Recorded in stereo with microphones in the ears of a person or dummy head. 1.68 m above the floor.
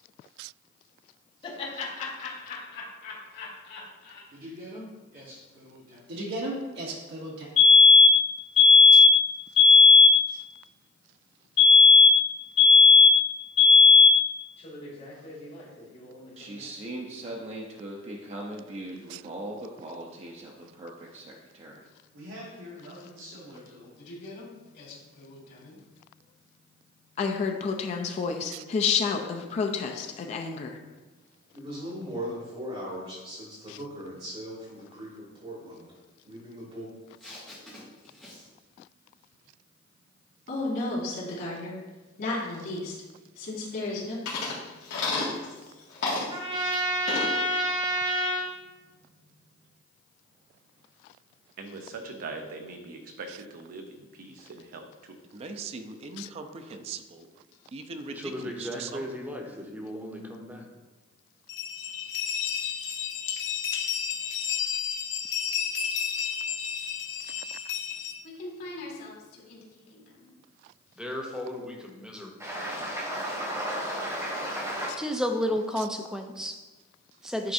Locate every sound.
1.4 s laughter: 30° left (ahead or behind), 1.3 m; by 4.2 s 75° left (ahead or behind), 2.5 m
4.3 s a man speaking: 50° right (ahead or behind), 1.4 m
6.1 s a man speaking: 65° right (ahead or behind), 1.1 m
7.6 s a fire alarm: 75° left (ahead or behind), 3 m
14.5 s a man speaking: 45° left (ahead or behind), 2.5 m
16.4 s a man speaking: 35° right (ahead or behind), 0.6 m
22.1 s a man speaking: 80° right, 2 m
24.0 s a man speaking: 70° left (ahead or behind), 3 m
27.2 s a woman speaking: 40° left (ahead or behind), 0.5 m
31.5 s a man speaking: 30° right (ahead or behind), 2.5 m
36.9 s tape being pulled: 5° left (ahead or behind), 1.7 m
40.5 s a woman speaking: 65° left (ahead or behind), 3 m
44.2 s chewing: 75° left (ahead or behind), 2.0 m
46.3 s a trumpet: 25° right (ahead or behind), 1.1 m
51.6 s a man speaking: 55° right (ahead or behind), 0.7 m
55.2 s a man speaking: 35° right (ahead or behind), 0.5 m
58.1 s a man speaking: 10° right (ahead or behind), 0.8 m
61.5 s a bell: 70° left (ahead or behind), 0.9 m
68.2 s a woman speaking: 65° left (ahead or behind), 2.5 m
71.0 s a man speaking: 5° right (ahead or behind), 0.9 m
72.4 s boiling: 15° right (ahead or behind), 2.5 m
75.0 s a woman speaking: 5° right (ahead or behind), 0.5 m